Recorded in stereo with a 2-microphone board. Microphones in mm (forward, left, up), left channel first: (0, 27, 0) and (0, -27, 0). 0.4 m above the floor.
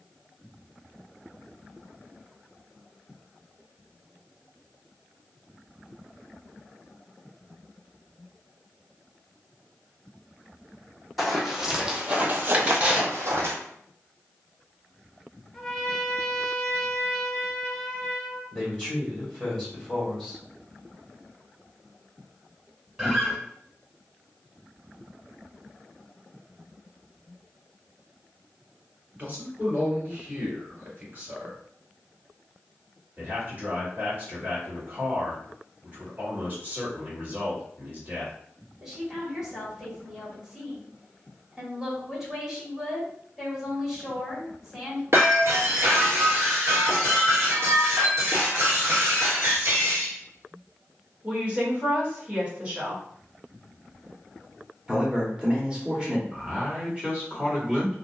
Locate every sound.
11.2 s running footsteps: centre (ahead or behind), 1.1 m; by 13.5 s 55° right (ahead or behind), 0.9 m
12.5 s a crack: 25° right (ahead or behind), 2.0 m
15.5 s a trumpet: 10° left (ahead or behind), 0.7 m
18.5 s a man speaking: 5° left (ahead or behind), 1.7 m
23.0 s a guitar: 15° right (ahead or behind), 0.8 m
29.2 s a man speaking: 45° right (ahead or behind), 2.0 m
33.2 s a man speaking: 35° right (ahead or behind), 1.6 m
38.8 s a woman speaking: 10° right (ahead or behind), 1.5 m
45.1 s breaking glass: 55° right (ahead or behind), 1.3 m
51.2 s a woman speaking: 25° right (ahead or behind), 1.4 m
54.9 s a man speaking: 20° right (ahead or behind), 1.0 m
56.3 s a man speaking: 30° right (ahead or behind), 1.6 m